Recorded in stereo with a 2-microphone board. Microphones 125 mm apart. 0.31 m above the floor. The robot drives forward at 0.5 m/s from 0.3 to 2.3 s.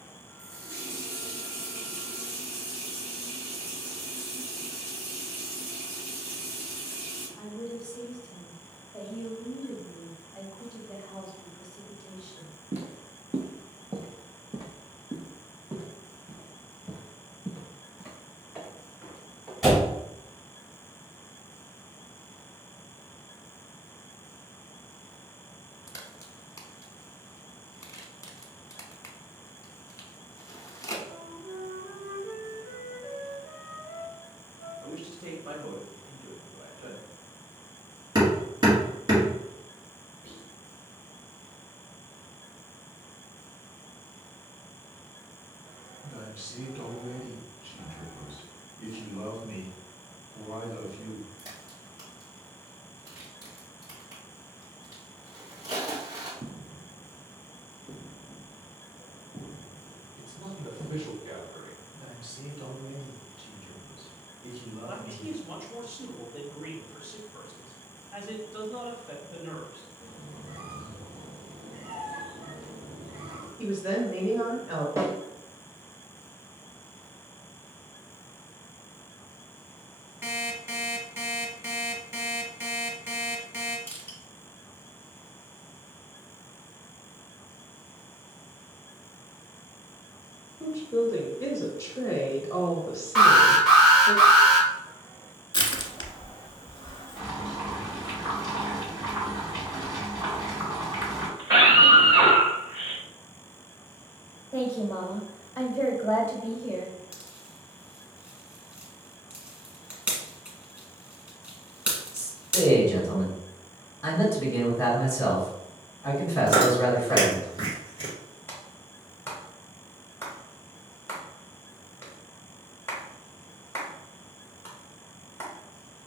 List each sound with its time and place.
0.4 s a running tap: 25° right (ahead or behind), 1.3 m; by 7.3 s 15° right (ahead or behind), 2 m
7.4 s a woman speaking: 5° left (ahead or behind), 1.5 m
12.7 s footsteps: 70° right (ahead or behind), 0.9 m; by 19.5 s centre (ahead or behind), 3.5 m
19.6 s a door slam: centre (ahead or behind), 1.9 m
25.9 s a crack: 30° left (ahead or behind), 0.7 m
31.1 s a flute: 20° right (ahead or behind), 1.4 m
34.8 s a man speaking: 45° right (ahead or behind), 1.3 m
38.1 s hammering: 40° right (ahead or behind), 1.9 m
40.2 s whispering: 15° left (ahead or behind), 0.9 m
46.0 s a man speaking: 15° right (ahead or behind), 1.6 m
51.4 s a crack: 30° right (ahead or behind), 1.7 m
56.4 s footsteps: 60° right (ahead or behind), 0.5 m; by 61.2 s 30° right (ahead or behind), 3.5 m
60.2 s a man speaking: 40° right (ahead or behind), 1.4 m
61.9 s a man speaking: 50° right (ahead or behind), 1.5 m
64.9 s a man speaking: 20° right (ahead or behind), 1.2 m
70.0 s a squeak: 50° right (ahead or behind), 1.4 m
73.6 s a woman speaking: 20° right (ahead or behind), 1.5 m
75.0 s a snare drum: 25° right (ahead or behind), 1.7 m
80.2 s an alarm clock: 20° right (ahead or behind), 1.0 m
83.9 s crushing: 15° left (ahead or behind), 1.0 m
90.6 s a woman speaking: 25° left (ahead or behind), 0.9 m
93.2 s an alarm: 5° right (ahead or behind), 1.7 m
95.5 s crushing: 45° left (ahead or behind), 0.6 m
97.2 s boiling: 30° right (ahead or behind), 1.6 m
101.4 s a scream: 35° right (ahead or behind), 1.5 m
104.5 s a woman speaking: 20° left (ahead or behind), 1.3 m
107.1 s a pop: 15° right (ahead or behind), 1.2 m
112.1 s a man speaking: 20° left (ahead or behind), 1.6 m
116.5 s chewing: 45° right (ahead or behind), 2 m
118.5 s a clap: 20° left (ahead or behind), 1.1 m